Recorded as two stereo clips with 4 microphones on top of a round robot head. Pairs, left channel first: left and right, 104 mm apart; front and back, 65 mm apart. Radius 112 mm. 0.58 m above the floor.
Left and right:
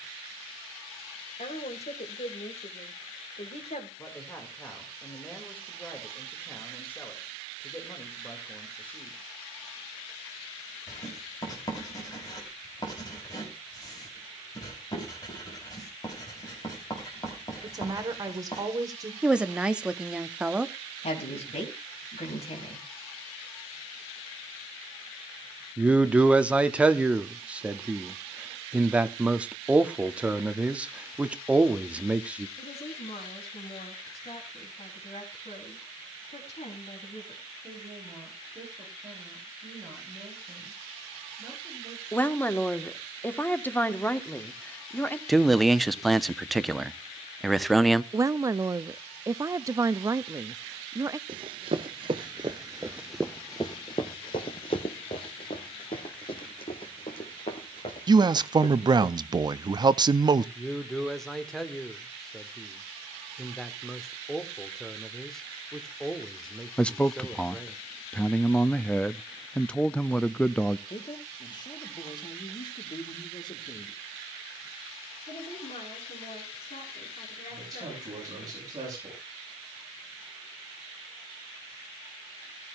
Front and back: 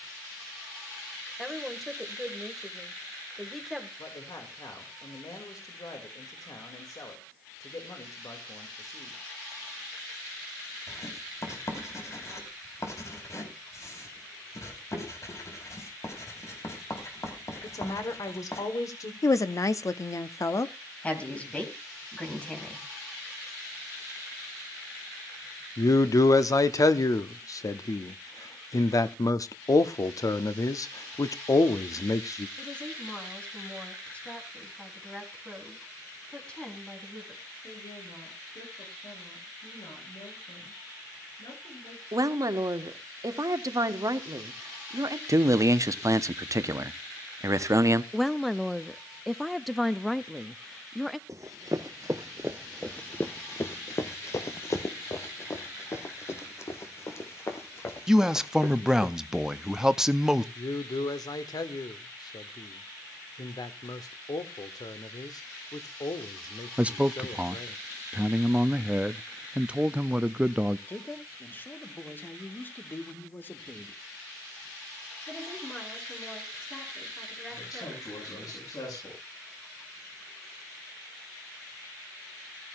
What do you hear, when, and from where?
1.4 s a woman speaking: 85° left, 2.5 m
4.0 s a man speaking: 15° left, 3 m
10.9 s writing: 35° left, 5 m
17.6 s a woman speaking: 35° right, 1.9 m
19.2 s a woman speaking: 10° right, 0.9 m
21.0 s a woman speaking: 70° left, 4 m
25.8 s a man speaking: 15° right, 1.0 m
32.6 s a woman speaking: 70° left, 5 m
37.6 s a woman speaking: 10° right, 9.5 m
42.1 s a woman speaking: 160° left, 1.4 m
45.3 s a man speaking: straight behind, 1.0 m
48.1 s a woman speaking: 90° right, 0.6 m
51.3 s running footsteps: 125° right, 1.0 m; by 59.1 s 45° left, 3.5 m
58.1 s a man speaking: 105° right, 0.7 m
60.5 s a man speaking: 5° left, 1.5 m
66.8 s a man speaking: 150° left, 0.6 m
70.9 s a man speaking: 50° left, 2 m
75.3 s a woman speaking: 65° left, 7 m
77.5 s a man speaking: 35° right, 7.5 m